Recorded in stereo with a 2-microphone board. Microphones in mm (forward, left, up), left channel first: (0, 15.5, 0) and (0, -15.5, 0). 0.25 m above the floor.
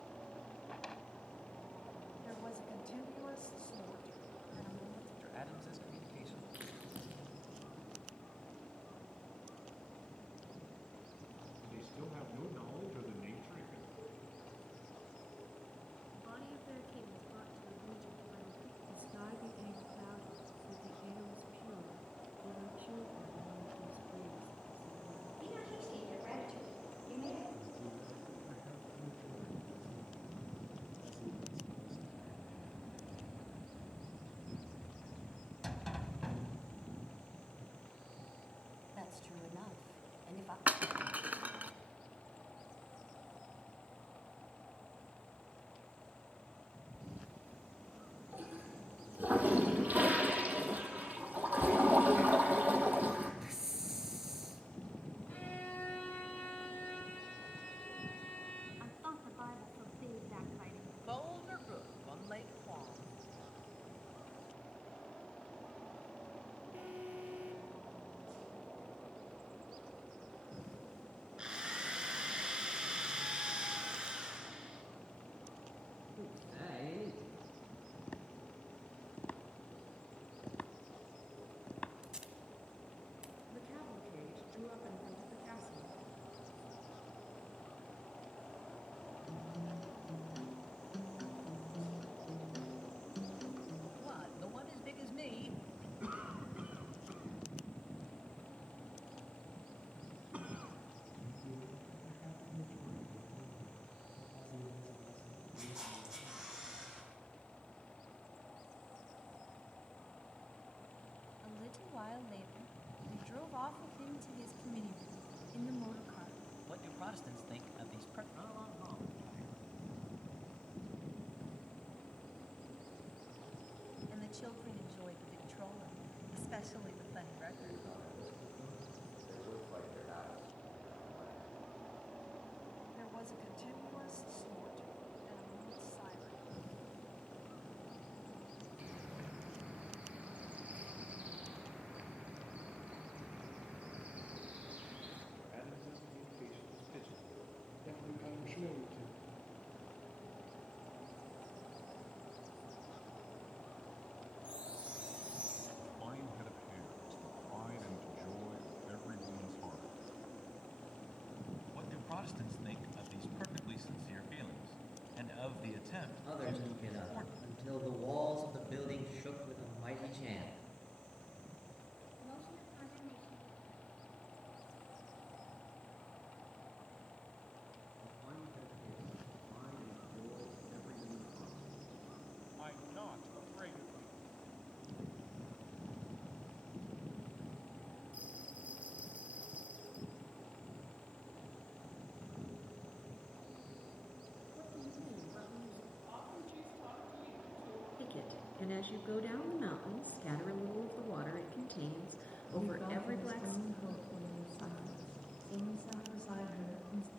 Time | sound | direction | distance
0.7 | a drawer | 15° left (ahead or behind) | 0.6 m
2.2 | a woman speaking | 40° left (ahead or behind) | 1.6 m
5.2 | a man speaking | 10° right (ahead or behind) | 1.3 m
6.5 | a crack | 75° right (ahead or behind) | 4.5 m
11.6 | a man speaking | 30° right (ahead or behind) | 2.5 m
14.0 | a cowbell | 85° right | 8 m
16.1 | a woman speaking | 10° right (ahead or behind) | 2.5 m
18.9 | a woman speaking | 65° right (ahead or behind) | 2.5 m
25.4 | a woman speaking | 20° right (ahead or behind) | 9.5 m
27.5 | a man speaking | 10° right (ahead or behind) | 2.5 m
32.2 | a sliding door | 15° left (ahead or behind) | 1.3 m
39.0 | a woman speaking | 5° right (ahead or behind) | 2.0 m
40.7 | breaking glass | 70° right (ahead or behind) | 1.0 m
46.9 | a toilet flushing | 65° right (ahead or behind) | 3 m
53.4 | a hiss | 20° right (ahead or behind) | 2.5 m
55.3 | a violin | 80° left | 5.5 m
58.8 | a woman speaking | 55° right (ahead or behind) | 1.8 m
61.1 | a woman speaking | 5° left (ahead or behind) | 1.0 m
66.7 | an alarm | 65° right (ahead or behind) | 3.5 m
71.4 | a drill | 35° right (ahead or behind) | 3.5 m
76.2 | a man speaking | 65° right (ahead or behind) | 2.5 m
78.1 | tapping | 50° left (ahead or behind) | 0.7 m
82.0 | tape being pulled | 30° right (ahead or behind) | 2.5 m
83.5 | a woman speaking | 15° right (ahead or behind) | 3.5 m
89.3 | a guitar | 5° right (ahead or behind) | 2.5 m
94.0 | a man speaking | 30° left (ahead or behind) | 1.2 m
96.0 | a cough | 55° right (ahead or behind) | 1.9 m
101.2 | a man speaking | 40° left (ahead or behind) | 2.5 m
105.6 | a camera shutter | 20° right (ahead or behind) | 9.5 m
111.4 | a woman speaking | 20° left (ahead or behind) | 1.1 m
116.7 | a man speaking | 20° right (ahead or behind) | 1.0 m
118.3 | a man speaking | 30° right (ahead or behind) | 1.8 m
124.1 | a woman speaking | 10° right (ahead or behind) | 1.2 m
127.6 | a man speaking | 60° right (ahead or behind) | 8 m
133.0 | a woman speaking | 30° left (ahead or behind) | 1.4 m
138.8 | a bird | 50° right (ahead or behind) | 4 m
145.3 | a man speaking | 55° right (ahead or behind) | 4 m
147.7 | a man speaking | 20° left (ahead or behind) | 4.5 m
154.4 | a chime | 40° right (ahead or behind) | 5 m
155.8 | a man speaking | 10° right (ahead or behind) | 1.1 m
161.7 | a man speaking | 25° left (ahead or behind) | 1.5 m
166.2 | a man speaking | 10° right (ahead or behind) | 5 m
172.2 | a woman speaking | 45° left (ahead or behind) | 4.5 m
178.0 | a man speaking | 70° right (ahead or behind) | 3 m
182.6 | a woman speaking | 10° left (ahead or behind) | 1.1 m
188.1 | a bell | 55° right (ahead or behind) | 2.5 m
194.6 | a man speaking | 55° right (ahead or behind) | 3.5 m
196.1 | a woman speaking | 80° right | 7 m
198.0 | a woman speaking | 65° left (ahead or behind) | 3 m
202.6 | a woman speaking | 25° left (ahead or behind) | 9 m